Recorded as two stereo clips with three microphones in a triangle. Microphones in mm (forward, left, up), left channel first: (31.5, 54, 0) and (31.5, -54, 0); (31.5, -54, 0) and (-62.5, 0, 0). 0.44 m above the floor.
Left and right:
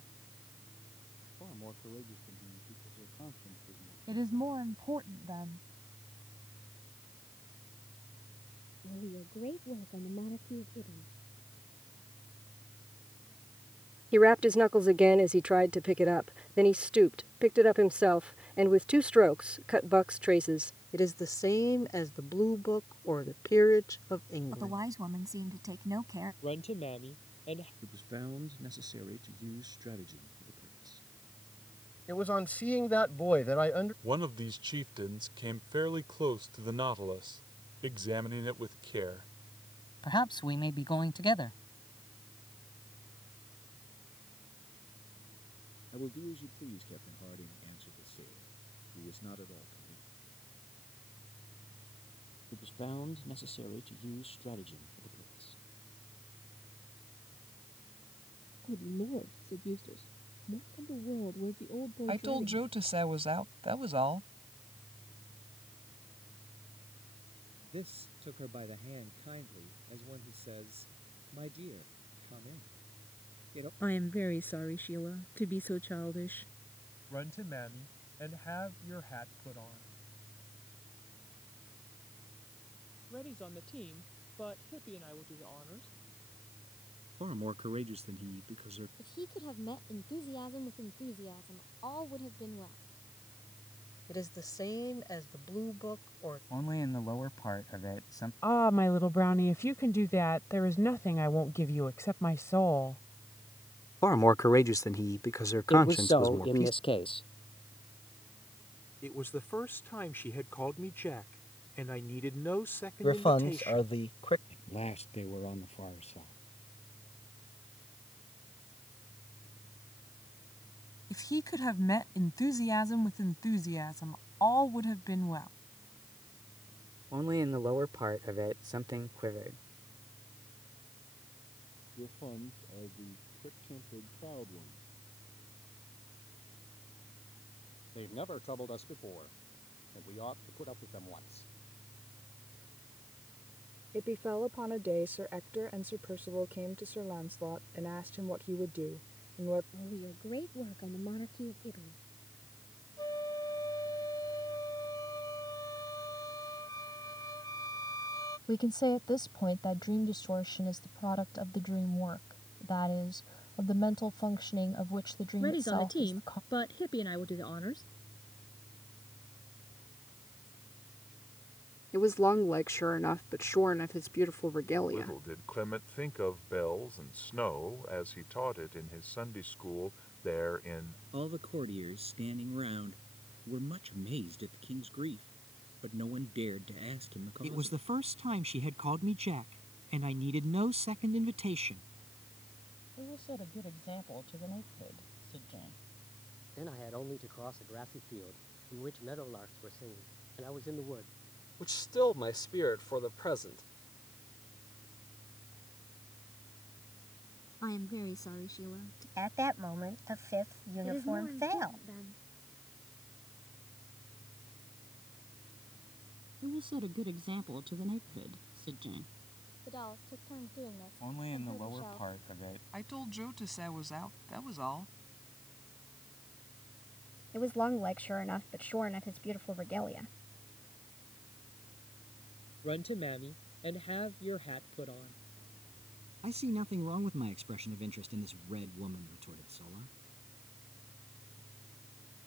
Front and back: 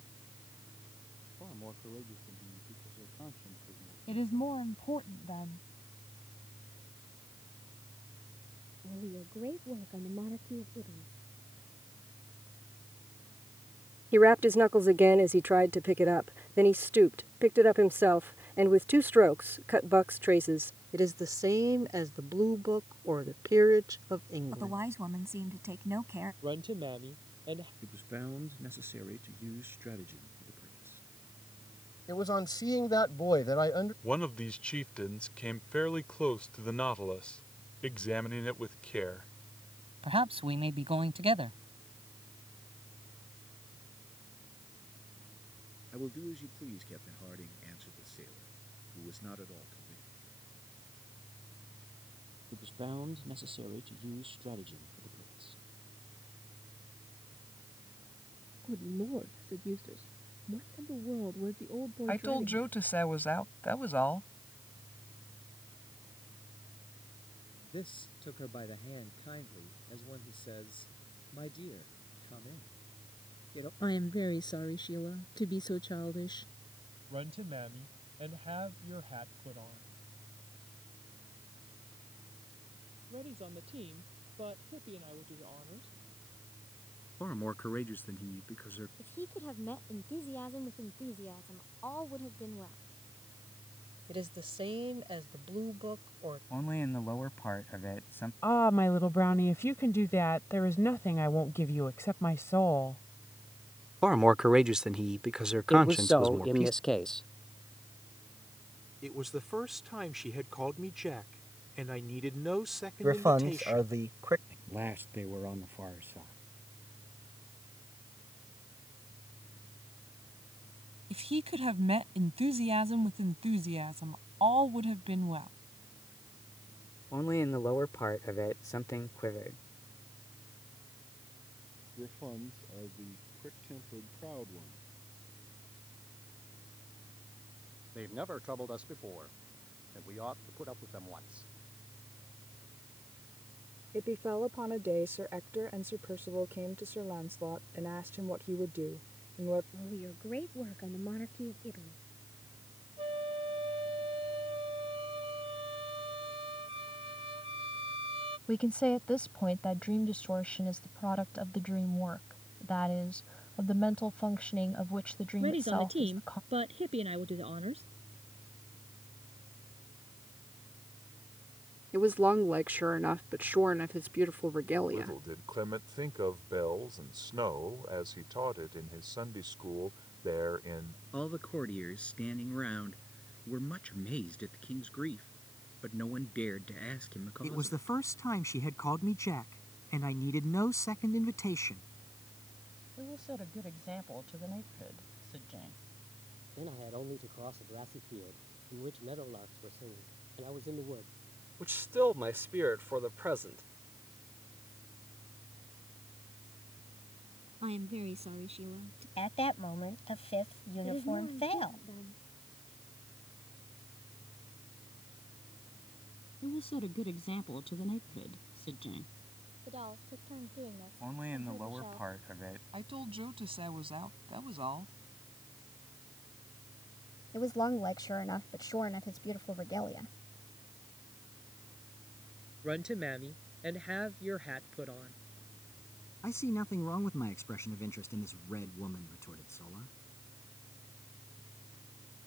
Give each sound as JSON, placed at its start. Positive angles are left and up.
{"t": 1.4, "sound": "a man speaking", "azimuth_deg": 40}
{"t": 4.1, "sound": "a woman speaking", "azimuth_deg": -45}
{"t": 8.8, "sound": "a woman speaking", "azimuth_deg": 85}
{"t": 14.1, "sound": "a woman speaking", "azimuth_deg": -160}
{"t": 20.9, "sound": "a woman speaking", "azimuth_deg": 120}
{"t": 24.5, "sound": "a woman speaking", "azimuth_deg": -145}
{"t": 26.4, "sound": "a woman speaking", "azimuth_deg": 105}
{"t": 27.8, "sound": "a man speaking", "azimuth_deg": -140}
{"t": 32.1, "sound": "a man speaking", "azimuth_deg": 15}
{"t": 34.0, "sound": "a man speaking", "azimuth_deg": -105}
{"t": 40.0, "sound": "a man speaking", "azimuth_deg": 130}
{"t": 45.9, "sound": "a man speaking", "azimuth_deg": 60}
{"t": 52.5, "sound": "a man speaking", "azimuth_deg": 115}
{"t": 58.6, "sound": "a woman speaking", "azimuth_deg": 75}
{"t": 62.1, "sound": "a woman speaking", "azimuth_deg": -105}
{"t": 67.6, "sound": "a man speaking", "azimuth_deg": -70}
{"t": 73.8, "sound": "a woman speaking", "azimuth_deg": 15}
{"t": 77.1, "sound": "a woman speaking", "azimuth_deg": 150}
{"t": 83.1, "sound": "a woman speaking", "azimuth_deg": 170}
{"t": 87.2, "sound": "a man speaking", "azimuth_deg": -100}
{"t": 89.0, "sound": "a woman speaking", "azimuth_deg": 40}
{"t": 94.1, "sound": "a woman speaking", "azimuth_deg": 135}
{"t": 96.5, "sound": "a man speaking", "azimuth_deg": 40}
{"t": 98.4, "sound": "a woman speaking", "azimuth_deg": 30}
{"t": 104.0, "sound": "a man speaking", "azimuth_deg": 75}
{"t": 105.7, "sound": "a man speaking", "azimuth_deg": 55}
{"t": 109.0, "sound": "a man speaking", "azimuth_deg": 65}
{"t": 113.0, "sound": "a man speaking", "azimuth_deg": 90}
{"t": 114.5, "sound": "a man speaking", "azimuth_deg": 80}
{"t": 121.1, "sound": "a woman speaking", "azimuth_deg": 140}
{"t": 127.1, "sound": "a man speaking", "azimuth_deg": -70}
{"t": 132.0, "sound": "a man speaking", "azimuth_deg": 65}
{"t": 137.9, "sound": "a man speaking", "azimuth_deg": 70}
{"t": 143.9, "sound": "a woman speaking", "azimuth_deg": -155}
{"t": 149.7, "sound": "a woman speaking", "azimuth_deg": 45}
{"t": 153.0, "sound": "a flute", "azimuth_deg": 140}
{"t": 158.5, "sound": "a woman speaking", "azimuth_deg": 45}
{"t": 165.4, "sound": "a woman speaking", "azimuth_deg": 140}
{"t": 171.9, "sound": "a woman speaking", "azimuth_deg": 100}
{"t": 174.9, "sound": "a man speaking", "azimuth_deg": 160}
{"t": 181.1, "sound": "a man speaking", "azimuth_deg": -110}
{"t": 187.4, "sound": "a man speaking", "azimuth_deg": -90}
{"t": 193.0, "sound": "a woman speaking", "azimuth_deg": 65}
{"t": 196.6, "sound": "a man speaking", "azimuth_deg": 170}
{"t": 201.6, "sound": "a man speaking", "azimuth_deg": 90}
{"t": 207.6, "sound": "a woman speaking", "azimuth_deg": 145}
{"t": 209.2, "sound": "a woman speaking", "azimuth_deg": -30}
{"t": 210.8, "sound": "a woman speaking", "azimuth_deg": -5}
{"t": 216.4, "sound": "a woman speaking", "azimuth_deg": -55}
{"t": 219.7, "sound": "a woman speaking", "azimuth_deg": 135}
{"t": 221.0, "sound": "a man speaking", "azimuth_deg": 80}
{"t": 222.7, "sound": "a woman speaking", "azimuth_deg": 180}
{"t": 227.3, "sound": "a woman speaking", "azimuth_deg": 15}
{"t": 232.6, "sound": "a woman speaking", "azimuth_deg": 65}
{"t": 236.2, "sound": "a man speaking", "azimuth_deg": -95}